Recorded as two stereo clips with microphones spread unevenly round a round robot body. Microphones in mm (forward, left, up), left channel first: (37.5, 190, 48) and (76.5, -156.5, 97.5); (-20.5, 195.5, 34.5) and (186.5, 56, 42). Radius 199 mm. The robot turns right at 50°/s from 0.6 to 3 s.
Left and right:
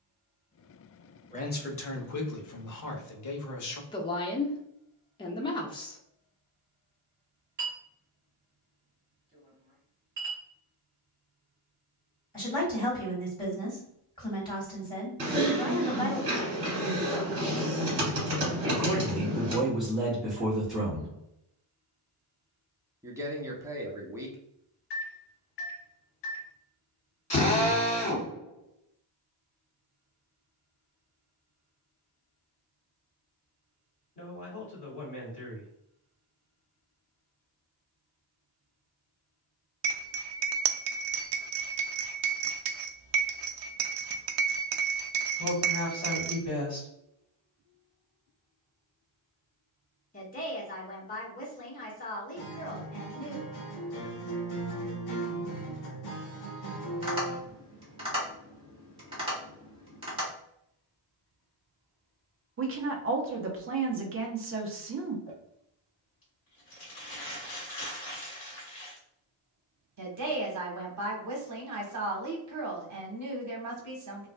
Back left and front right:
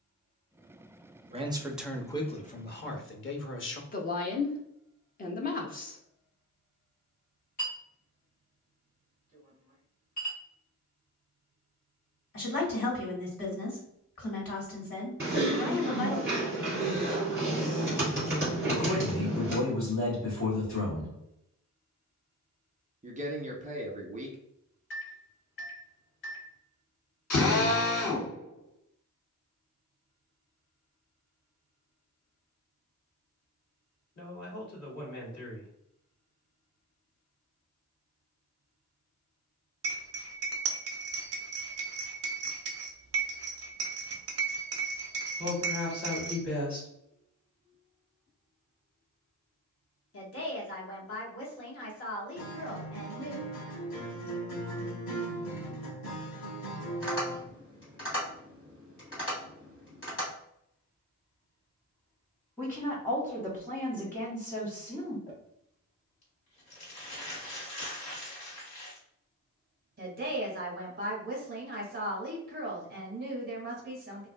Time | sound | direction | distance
1.3 | a man speaking | 30° left | 0.9 m
3.9 | a woman speaking | 150° left | 0.5 m
7.6 | a clink | 150° right | 1.2 m
12.3 | a woman speaking | 170° left | 1.8 m
15.2 | typing on a keyboard | 120° right | 1.3 m
18.7 | a man speaking | 175° right | 1.0 m
23.0 | a man speaking | 5° left | 0.9 m
24.9 | a microwave | 105° left | 1.2 m
27.3 | a drill | 160° left | 1.8 m
34.1 | a man speaking | 165° left | 1.7 m
39.8 | cutlery clinking | 55° right | 0.5 m
45.4 | a woman speaking | 165° left | 1.9 m
50.1 | a woman speaking | 155° left | 1.2 m
52.4 | a guitar | 140° left | 0.8 m
57.0 | tapping | 165° right | 1.6 m
62.6 | a woman speaking | 135° right | 0.7 m
65.3 | crumpling | 155° left | 1.5 m
70.0 | a woman speaking | 70° right | 1.2 m